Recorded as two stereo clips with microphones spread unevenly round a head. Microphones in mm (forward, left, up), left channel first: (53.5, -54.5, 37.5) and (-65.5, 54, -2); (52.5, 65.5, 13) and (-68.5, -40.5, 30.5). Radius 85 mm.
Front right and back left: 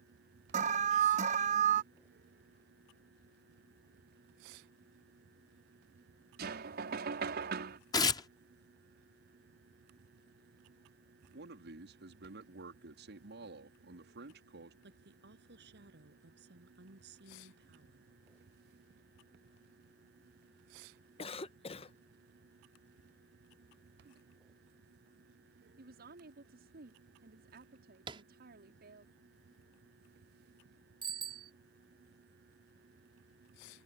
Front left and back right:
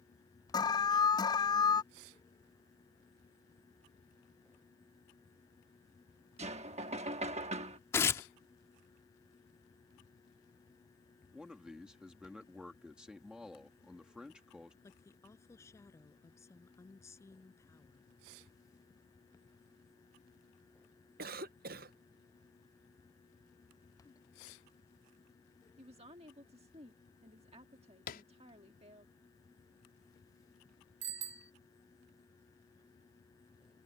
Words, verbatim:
One of these has been at work at Saint Malo on the French coast. Like the awful shadow of some unseen power. He was unable to sleep, and his appetite entirely failed.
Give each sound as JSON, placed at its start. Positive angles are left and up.
{"t": 0.5, "sound": "an alarm", "azimuth_deg": 100}
{"t": 6.4, "sound": "knocking", "azimuth_deg": 170}
{"t": 7.9, "sound": "tearing paper", "azimuth_deg": -35}
{"t": 11.3, "sound": "a man speaking", "azimuth_deg": 135}
{"t": 14.8, "sound": "a woman speaking", "azimuth_deg": 115}
{"t": 21.2, "sound": "a cough", "azimuth_deg": -105}
{"t": 25.8, "sound": "a woman speaking", "azimuth_deg": 165}
{"t": 28.1, "sound": "tapping", "azimuth_deg": 75}
{"t": 31.0, "sound": "a bicycle bell", "azimuth_deg": -155}